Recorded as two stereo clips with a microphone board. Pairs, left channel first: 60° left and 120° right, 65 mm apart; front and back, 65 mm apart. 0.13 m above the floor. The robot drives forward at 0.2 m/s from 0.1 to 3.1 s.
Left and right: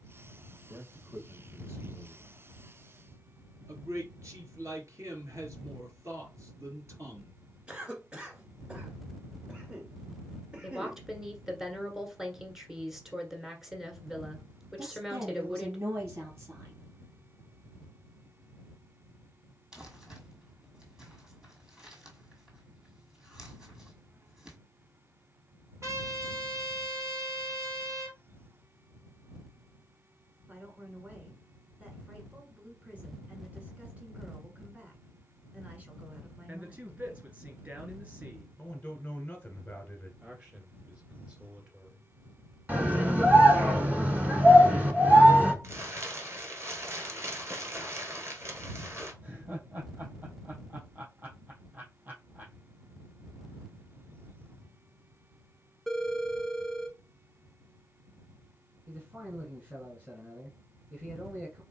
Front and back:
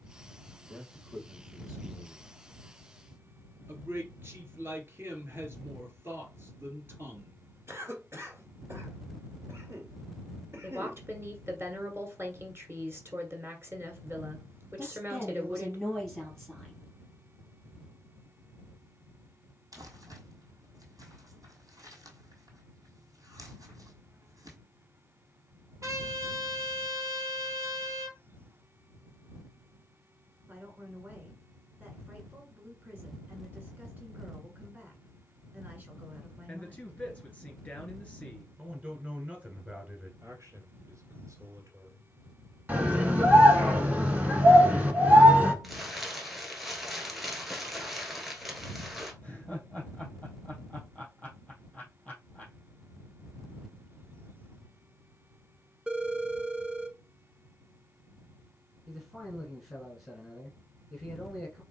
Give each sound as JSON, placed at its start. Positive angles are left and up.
{"t": 0.7, "sound": "a man speaking", "azimuth_deg": -90, "distance_m": 1.4}
{"t": 3.7, "sound": "a man speaking", "azimuth_deg": -135, "distance_m": 1.8}
{"t": 7.7, "sound": "a cough", "azimuth_deg": 180, "distance_m": 1.8}
{"t": 10.6, "sound": "a woman speaking", "azimuth_deg": 160, "distance_m": 1.4}
{"t": 14.8, "sound": "a woman speaking", "azimuth_deg": -80, "distance_m": 2.5}
{"t": 19.7, "sound": "crumpling", "azimuth_deg": 165, "distance_m": 1.5}
{"t": 25.8, "sound": "a trumpet", "azimuth_deg": -150, "distance_m": 1.7}
{"t": 30.5, "sound": "a woman speaking", "azimuth_deg": -155, "distance_m": 1.5}
{"t": 36.5, "sound": "a man speaking", "azimuth_deg": -65, "distance_m": 1.6}
{"t": 38.6, "sound": "a man speaking", "azimuth_deg": 125, "distance_m": 1.2}
{"t": 40.2, "sound": "a man speaking", "azimuth_deg": 175, "distance_m": 1.6}
{"t": 42.7, "sound": "a scream", "azimuth_deg": -145, "distance_m": 1.3}
{"t": 45.6, "sound": "crumpling", "azimuth_deg": -90, "distance_m": 1.2}
{"t": 49.2, "sound": "laughter", "azimuth_deg": -65, "distance_m": 3.0}
{"t": 55.9, "sound": "a phone ringing", "azimuth_deg": 155, "distance_m": 0.7}
{"t": 58.9, "sound": "a man speaking", "azimuth_deg": -90, "distance_m": 1.2}